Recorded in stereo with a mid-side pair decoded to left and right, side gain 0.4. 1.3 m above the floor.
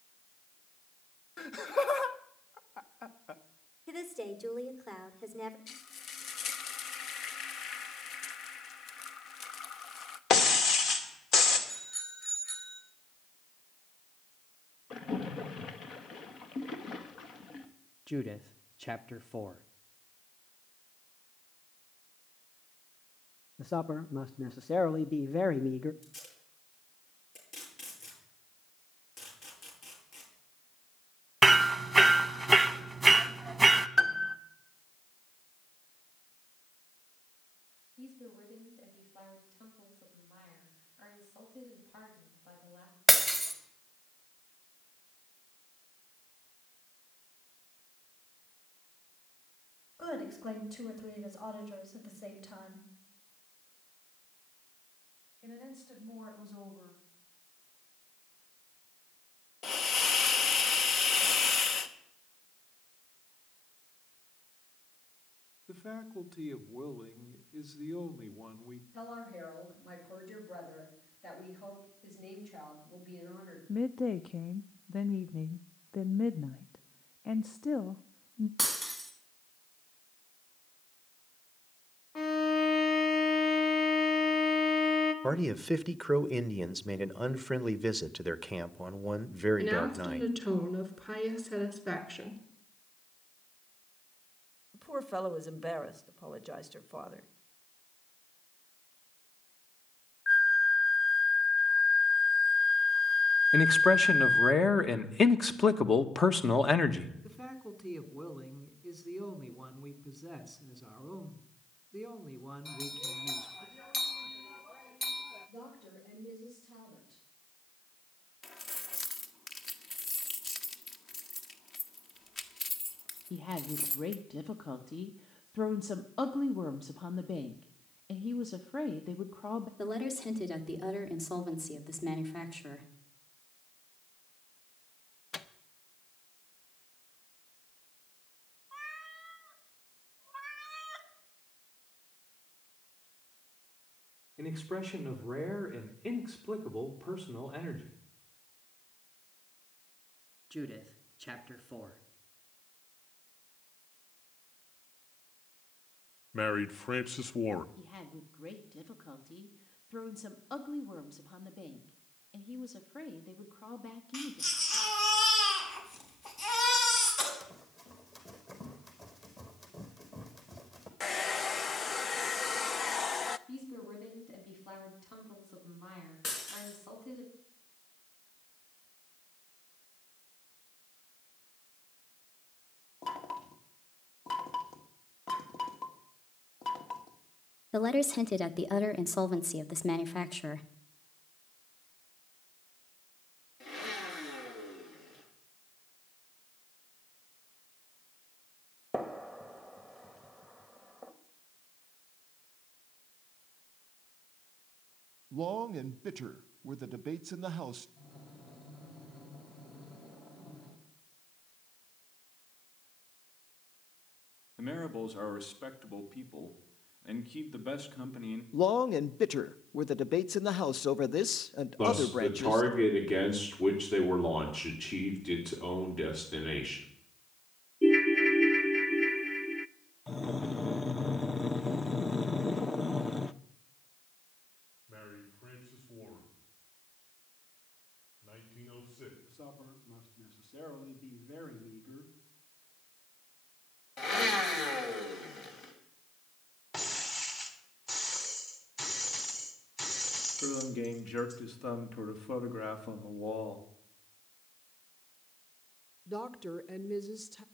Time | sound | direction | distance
1.4 | laughter | 50° left | 1.5 m
3.9 | a woman speaking | 20° left | 3 m
5.7 | frying | 65° left | 1.0 m
10.3 | breaking glass | 70° left | 2.5 m
11.7 | a bicycle bell | 40° left | 4 m
14.9 | a splash | 65° left | 1.9 m
18.1 | a man speaking | 10° left | 0.7 m
23.6 | a man speaking | 35° left | 0.7 m
26.0 | tape being pulled | 60° left | 10 m
31.4 | hammering | 20° right | 1.2 m
34.0 | a piano | 15° left | 1.6 m
38.0 | a woman speaking | 60° left | 9.5 m
43.1 | breaking glass | 5° left | 3 m
50.0 | a woman speaking | 50° left | 8 m
55.4 | a woman speaking | 60° left | 8.5 m
59.6 | a hiss | 55° left | 1.1 m
65.7 | a man speaking | 25° left | 1.9 m
68.9 | a woman speaking | 55° left | 7 m
73.7 | a woman speaking | 45° left | 0.6 m
78.6 | breaking glass | 5° left | 5 m
82.2 | a violin | 45° left | 1.5 m
85.2 | a man speaking | 5° right | 1.0 m
89.6 | a woman speaking | straight ahead | 4.5 m
94.7 | a woman speaking | straight ahead | 1.4 m
100.3 | a flute | 45° left | 0.7 m
103.5 | a man speaking | 35° left | 1.5 m
107.2 | a man speaking | straight ahead | 3 m
112.7 | a bell | 10° left | 1.0 m
115.5 | a woman speaking | 70° left | 8 m
118.4 | keys jangling | 35° left | 1.8 m
123.3 | a woman speaking | 40° left | 1.3 m
129.8 | a woman speaking | 30° left | 3 m
135.3 | a microwave | 40° left | 0.9 m
138.7 | a cat meowing | 5° right | 2.5 m
144.4 | a man speaking | 25° left | 2.5 m
150.5 | a man speaking | 5° right | 3.5 m
156.3 | a man speaking | 45° left | 1.1 m
157.8 | a woman speaking | 50° left | 2.0 m
164.1 | a baby crying | 50° left | 6 m
167.4 | running footsteps | 15° left | 4 m
171.0 | a hair dryer | 40° left | 0.7 m
173.5 | a woman speaking | 65° left | 9 m
176.2 | breaking glass | 65° left | 6.5 m
183.0 | knocking | 65° left | 2 m
187.7 | a woman speaking | 30° left | 1.4 m
193.6 | a blender | 60° left | 9.5 m
198.9 | a gunshot | 5° left | 2 m
205.3 | a man speaking | 65° right | 0.6 m
208.0 | breathing | 40° left | 5.5 m
214.6 | a man speaking | 45° left | 2.5 m
218.5 | a man speaking | 70° left | 0.7 m
221.8 | a man speaking | 35° left | 3.5 m
227.8 | a ringtone | 10° left | 0.7 m
230.1 | breathing | 20° left | 0.8 m
234.9 | a man speaking | 45° left | 6 m
239.2 | a man speaking | 65° left | 4 m
244.0 | a blender | 70° left | 4 m
246.7 | breaking glass | 25° left | 4.5 m
250.4 | a man speaking | 65° left | 2.5 m
256.1 | a woman speaking | 5° right | 0.9 m